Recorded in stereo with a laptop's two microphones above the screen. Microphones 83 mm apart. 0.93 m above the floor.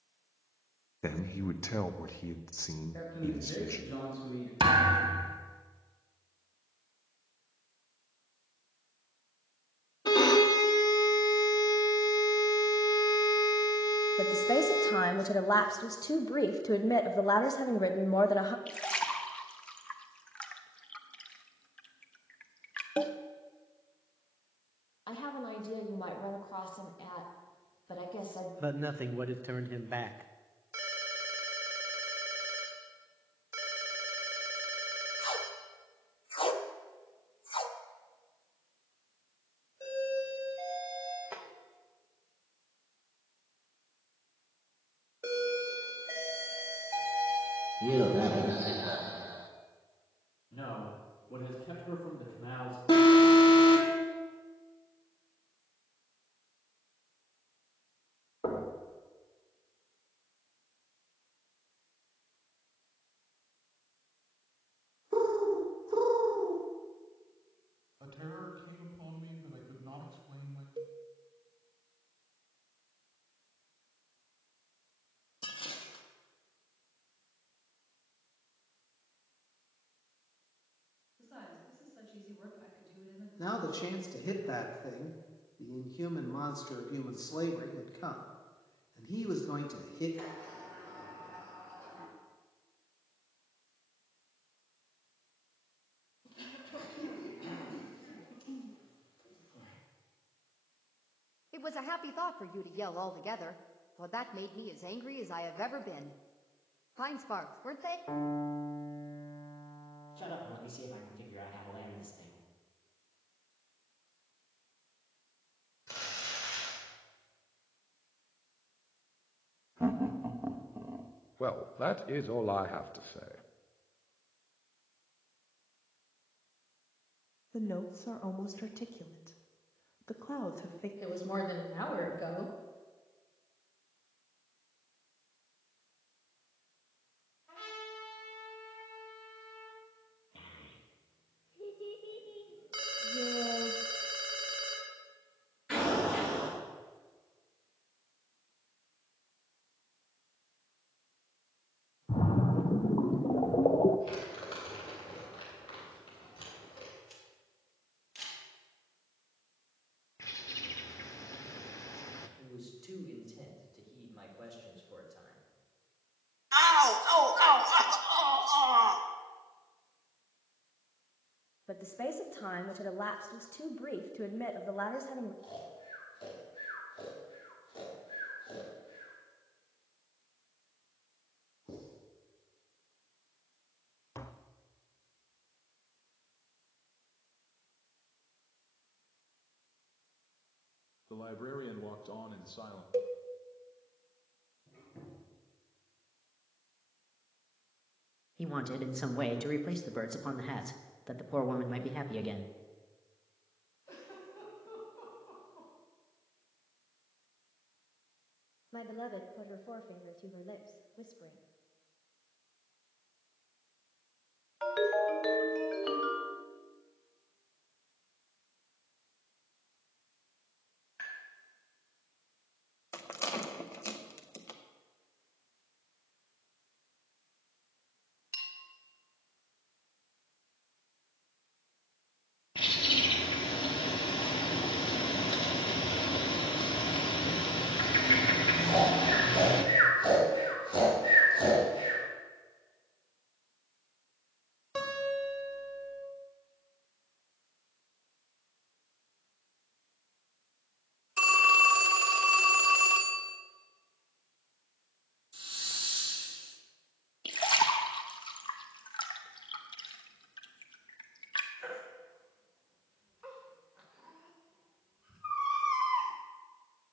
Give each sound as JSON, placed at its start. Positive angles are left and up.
{"t": 1.0, "sound": "a man speaking", "side_deg": 30, "distance_m": 0.7}
{"t": 2.9, "sound": "a man speaking", "side_deg": 40, "distance_m": 4.0}
{"t": 4.6, "sound": "a thud", "side_deg": -70, "distance_m": 1.3}
{"t": 10.1, "sound": "a violin", "side_deg": 50, "distance_m": 0.6}
{"t": 14.2, "sound": "a woman speaking", "side_deg": 40, "distance_m": 1.0}
{"t": 18.7, "sound": "a splash", "side_deg": 15, "distance_m": 0.6}
{"t": 25.1, "sound": "a woman speaking", "side_deg": 65, "distance_m": 1.3}
{"t": 28.6, "sound": "a man speaking", "side_deg": -25, "distance_m": 0.5}
{"t": 30.7, "sound": "a ringtone", "side_deg": -30, "distance_m": 2.5}
{"t": 35.2, "sound": "tape being pulled", "side_deg": 85, "distance_m": 0.6}
{"t": 39.8, "sound": "a doorbell", "side_deg": 35, "distance_m": 5.5}
{"t": 41.3, "sound": "a snare drum", "side_deg": -20, "distance_m": 0.9}
{"t": 45.2, "sound": "a doorbell", "side_deg": -30, "distance_m": 1.3}
{"t": 50.5, "sound": "a man speaking", "side_deg": 70, "distance_m": 2.5}
{"t": 52.9, "sound": "an alarm", "side_deg": 65, "distance_m": 1.6}
{"t": 58.4, "sound": "knocking", "side_deg": 90, "distance_m": 1.8}
{"t": 65.1, "sound": "a bird", "side_deg": -60, "distance_m": 1.5}
{"t": 68.0, "sound": "a man speaking", "side_deg": -60, "distance_m": 1.9}
{"t": 70.8, "sound": "a cowbell", "side_deg": -65, "distance_m": 1.1}
{"t": 75.4, "sound": "dishes clattering", "side_deg": 80, "distance_m": 0.9}
{"t": 81.2, "sound": "a woman speaking", "side_deg": 0, "distance_m": 6.5}
{"t": 83.4, "sound": "a man speaking", "side_deg": 45, "distance_m": 1.2}
{"t": 90.2, "sound": "a sliding door", "side_deg": 20, "distance_m": 6.0}
{"t": 96.2, "sound": "throat clearing", "side_deg": 70, "distance_m": 2.5}
{"t": 101.5, "sound": "a woman speaking", "side_deg": 30, "distance_m": 0.7}
{"t": 108.1, "sound": "a piano", "side_deg": 40, "distance_m": 1.2}
{"t": 110.2, "sound": "a man speaking", "side_deg": 80, "distance_m": 2.5}
{"t": 115.9, "sound": "crumpling", "side_deg": 35, "distance_m": 3.5}
{"t": 119.8, "sound": "laughter", "side_deg": -25, "distance_m": 0.7}
{"t": 121.4, "sound": "a man speaking", "side_deg": 20, "distance_m": 0.5}
{"t": 127.5, "sound": "a woman speaking", "side_deg": 30, "distance_m": 1.2}
{"t": 131.0, "sound": "a woman speaking", "side_deg": 35, "distance_m": 1.6}
{"t": 137.5, "sound": "a trumpet", "side_deg": 15, "distance_m": 5.5}
{"t": 140.3, "sound": "a child speaking", "side_deg": 65, "distance_m": 0.9}
{"t": 142.7, "sound": "a ringtone", "side_deg": -60, "distance_m": 1.7}
{"t": 145.7, "sound": "an explosion", "side_deg": 10, "distance_m": 6.5}
{"t": 152.1, "sound": "a splash", "side_deg": 80, "distance_m": 0.6}
{"t": 154.1, "sound": "crumpling", "side_deg": 85, "distance_m": 3.5}
{"t": 157.1, "sound": "a camera shutter", "side_deg": 0, "distance_m": 4.0}
{"t": 160.2, "sound": "a bird", "side_deg": 35, "distance_m": 0.8}
{"t": 162.4, "sound": "a man speaking", "side_deg": -5, "distance_m": 3.5}
{"t": 166.5, "sound": "a shout", "side_deg": -40, "distance_m": 0.7}
{"t": 171.7, "sound": "a woman speaking", "side_deg": 25, "distance_m": 0.9}
{"t": 175.4, "sound": "snoring", "side_deg": 70, "distance_m": 2.0}
{"t": 181.7, "sound": "writing", "side_deg": 55, "distance_m": 4.0}
{"t": 184.2, "sound": "tapping", "side_deg": 30, "distance_m": 0.6}
{"t": 191.1, "sound": "a man speaking", "side_deg": 55, "distance_m": 0.8}
{"t": 192.9, "sound": "a cowbell", "side_deg": -35, "distance_m": 0.6}
{"t": 194.7, "sound": "a squeak", "side_deg": 20, "distance_m": 4.5}
{"t": 198.4, "sound": "a man speaking", "side_deg": 5, "distance_m": 0.8}
{"t": 203.9, "sound": "a giggle", "side_deg": 30, "distance_m": 3.5}
{"t": 208.7, "sound": "a woman speaking", "side_deg": 50, "distance_m": 1.1}
{"t": 214.6, "sound": "a ringtone", "side_deg": 5, "distance_m": 2.0}
{"t": 221.0, "sound": "tapping", "side_deg": 20, "distance_m": 6.0}
{"t": 222.9, "sound": "a rattle", "side_deg": 30, "distance_m": 0.7}
{"t": 228.3, "sound": "a bell", "side_deg": -35, "distance_m": 1.6}
{"t": 232.6, "sound": "a bird", "side_deg": 70, "distance_m": 1.1}
{"t": 238.6, "sound": "snoring", "side_deg": 65, "distance_m": 3.0}
{"t": 244.8, "sound": "a guitar", "side_deg": 5, "distance_m": 3.0}
{"t": 251.2, "sound": "a phone ringing", "side_deg": -10, "distance_m": 1.8}
{"t": 255.3, "sound": "a hiss", "side_deg": -75, "distance_m": 1.2}
{"t": 257.2, "sound": "a splash", "side_deg": 65, "distance_m": 0.7}
{"t": 261.6, "sound": "a baby crying", "side_deg": -10, "distance_m": 3.0}